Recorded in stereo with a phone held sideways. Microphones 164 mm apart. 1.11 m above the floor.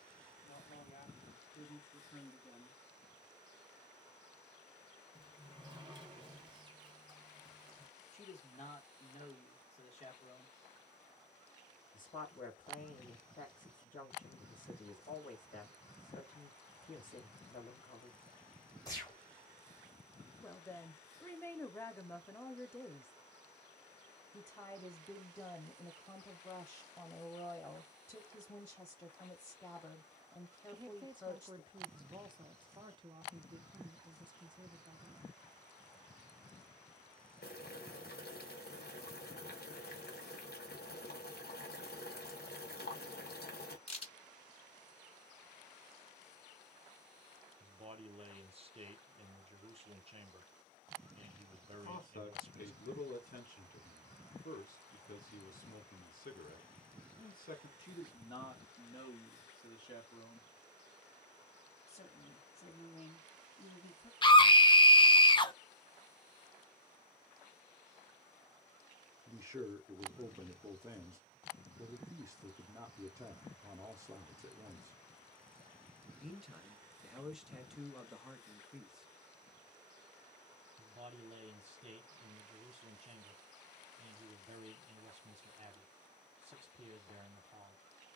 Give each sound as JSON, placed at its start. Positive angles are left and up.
{"t": 0.4, "sound": "a man speaking", "side_deg": 65, "distance_m": 1.2}
{"t": 5.2, "sound": "a sliding door", "side_deg": -30, "distance_m": 0.8}
{"t": 8.1, "sound": "a man speaking", "side_deg": 45, "distance_m": 1.0}
{"t": 11.9, "sound": "a woman speaking", "side_deg": 50, "distance_m": 1.3}
{"t": 18.9, "sound": "a gunshot", "side_deg": 20, "distance_m": 1.5}
{"t": 20.4, "sound": "a woman speaking", "side_deg": 15, "distance_m": 0.5}
{"t": 24.3, "sound": "a woman speaking", "side_deg": 10, "distance_m": 0.6}
{"t": 30.7, "sound": "a woman speaking", "side_deg": -30, "distance_m": 0.6}
{"t": 37.4, "sound": "boiling", "side_deg": 75, "distance_m": 0.8}
{"t": 43.9, "sound": "a crack", "side_deg": 35, "distance_m": 1.4}
{"t": 47.6, "sound": "a man speaking", "side_deg": -35, "distance_m": 0.6}
{"t": 51.7, "sound": "a man speaking", "side_deg": 60, "distance_m": 1.2}
{"t": 57.8, "sound": "a man speaking", "side_deg": 25, "distance_m": 1.1}
{"t": 61.9, "sound": "a woman speaking", "side_deg": 40, "distance_m": 1.3}
{"t": 64.2, "sound": "a scream", "side_deg": 30, "distance_m": 0.5}
{"t": 69.3, "sound": "a man speaking", "side_deg": -20, "distance_m": 0.5}
{"t": 76.2, "sound": "a man speaking", "side_deg": -5, "distance_m": 0.7}
{"t": 80.8, "sound": "a man speaking", "side_deg": -35, "distance_m": 0.7}